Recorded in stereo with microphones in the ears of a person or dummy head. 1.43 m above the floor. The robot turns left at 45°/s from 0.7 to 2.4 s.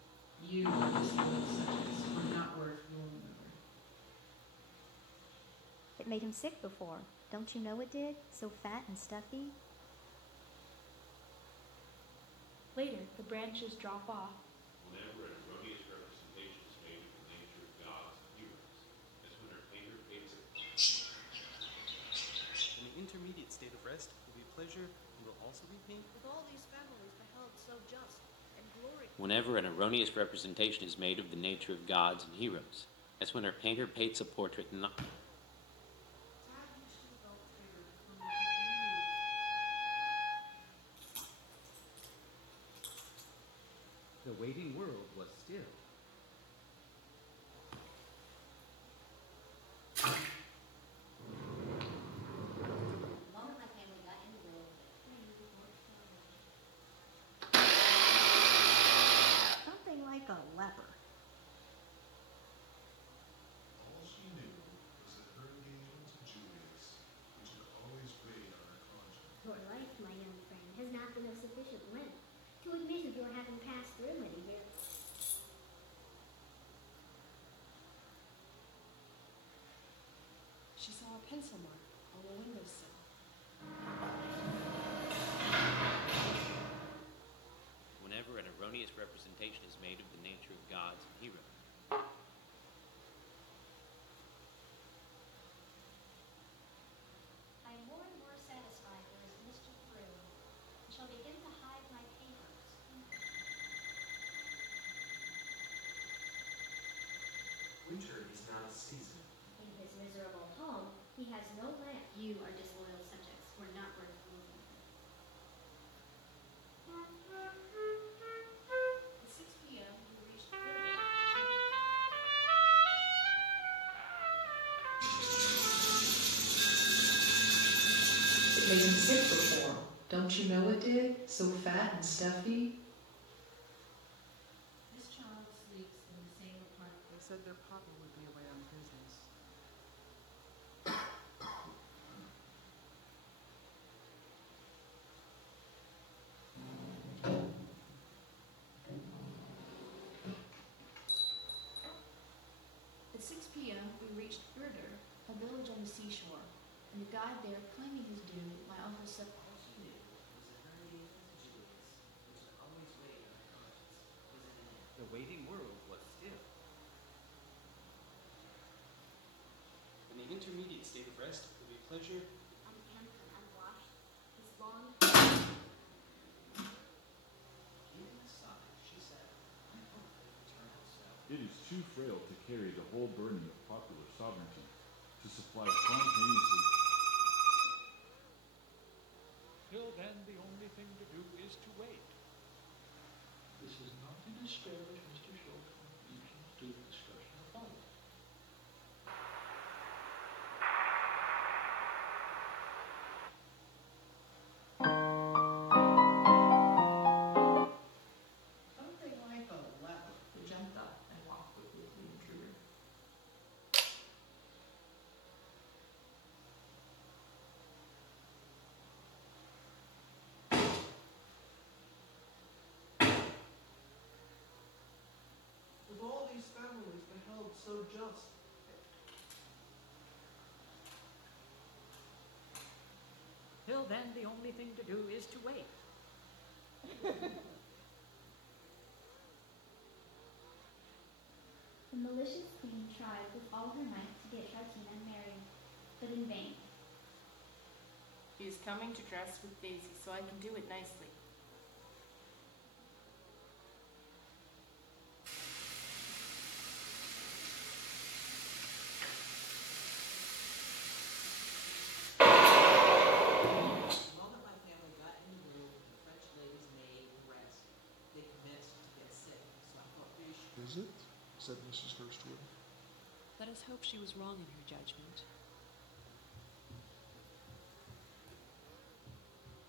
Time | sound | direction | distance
0.4 | a woman speaking | 115° left | 6 m
6.0 | a woman speaking | 15° left (ahead or behind) | 0.6 m
12.8 | a woman speaking | 10° right (ahead or behind) | 1.7 m
14.8 | a man speaking | 35° left (ahead or behind) | 5 m
20.6 | a bird | 30° left (ahead or behind) | 4.5 m
22.8 | a man speaking | 60° left (ahead or behind) | 0.9 m
26.1 | a woman speaking | 55° left (ahead or behind) | 1.2 m
29.2 | a man speaking | 35° left (ahead or behind) | 0.6 m
35.0 | a splash | 75° left (ahead or behind) | 5 m
36.4 | a woman speaking | 65° left (ahead or behind) | 3.5 m
38.2 | a trumpet | 5° left (ahead or behind) | 3 m
41.0 | chewing | 5° left (ahead or behind) | 6.5 m
44.2 | a man speaking | 55° left (ahead or behind) | 1.0 m
47.7 | a splash | 60° right (ahead or behind) | 2.5 m
51.2 | snoring | 45° right (ahead or behind) | 1.4 m
53.2 | a woman speaking | centre (ahead or behind) | 7.5 m
55.0 | a woman speaking | 80° left | 1.8 m
57.4 | a blender | 70° right (ahead or behind) | 1.2 m
59.7 | a woman speaking | 75° right (ahead or behind) | 0.9 m
63.8 | a man speaking | 80° left | 5 m
69.4 | a woman speaking | 50° left (ahead or behind) | 2.5 m
74.7 | keys jangling | 75° left (ahead or behind) | 2.5 m
80.8 | a woman speaking | 35° left (ahead or behind) | 2 m
83.6 | a sliding door | 10° right (ahead or behind) | 4 m
88.0 | a man speaking | 55° left (ahead or behind) | 0.8 m
91.9 | a thud | 15° right (ahead or behind) | 5.5 m
97.6 | a woman speaking | centre (ahead or behind) | 7 m
103.1 | an alarm clock | 50° left (ahead or behind) | 5 m
107.8 | a man speaking | 70° left (ahead or behind) | 6 m
109.6 | a woman speaking | 20° left (ahead or behind) | 3 m
112.1 | a woman speaking | centre (ahead or behind) | 5 m
116.9 | a flute | 10° right (ahead or behind) | 3 m
119.2 | a woman speaking | 15° left (ahead or behind) | 8 m
120.5 | a trumpet | 30° right (ahead or behind) | 1.0 m
125.0 | a dropped coin | 25° right (ahead or behind) | 7.5 m
128.6 | a woman speaking | 40° right (ahead or behind) | 4 m
134.9 | a woman speaking | 25° right (ahead or behind) | 7.5 m
137.1 | a woman speaking | 70° right (ahead or behind) | 1.4 m
140.8 | a cough | 25° left (ahead or behind) | 5.5 m
146.6 | a sliding door | 60° left (ahead or behind) | 4.5 m
150.5 | a bell | 20° left (ahead or behind) | 1.2 m
153.1 | a woman speaking | 45° right (ahead or behind) | 2.5 m
159.3 | a man speaking | 50° left (ahead or behind) | 3 m
165.0 | a man speaking | 40° right (ahead or behind) | 1.4 m
170.1 | a man speaking | 30° right (ahead or behind) | 3 m
172.7 | a woman speaking | 30° right (ahead or behind) | 3 m
175.0 | a door slam | 80° left | 2 m
177.9 | a man speaking | 30° left (ahead or behind) | 6.5 m
181.3 | a man speaking | 50° left (ahead or behind) | 1.0 m
185.7 | a violin | 50° right (ahead or behind) | 2 m
189.7 | a man speaking | 45° right (ahead or behind) | 1.4 m
193.6 | a man speaking | 10° right (ahead or behind) | 4 m
199.1 | an explosion | 60° right (ahead or behind) | 0.9 m
204.8 | a piano | 25° left (ahead or behind) | 0.7 m
208.8 | a woman speaking | 10° left (ahead or behind) | 6 m
210.3 | a woman speaking | 65° left (ahead or behind) | 5 m
213.7 | a camera shutter | 40° right (ahead or behind) | 1.0 m
220.5 | a door slam | 15° left (ahead or behind) | 8 m
225.9 | a woman speaking | 5° left (ahead or behind) | 4 m
228.8 | crushing | 70° left (ahead or behind) | 4 m
233.7 | a man speaking | 60° left (ahead or behind) | 1.1 m
236.8 | laughter | 30° right (ahead or behind) | 0.7 m
241.9 | a woman speaking | 55° left (ahead or behind) | 2 m
248.4 | a woman speaking | 10° left (ahead or behind) | 2.5 m
255.3 | frying | 50° right (ahead or behind) | 2 m
262.2 | a drill | 10° right (ahead or behind) | 2 m
264.1 | a woman speaking | 80° left | 4.5 m
270.6 | a man speaking | 25° right (ahead or behind) | 1.1 m
273.4 | a woman speaking | 65° left (ahead or behind) | 0.7 m
276.0 | footsteps | 35° right (ahead or behind) | 5 m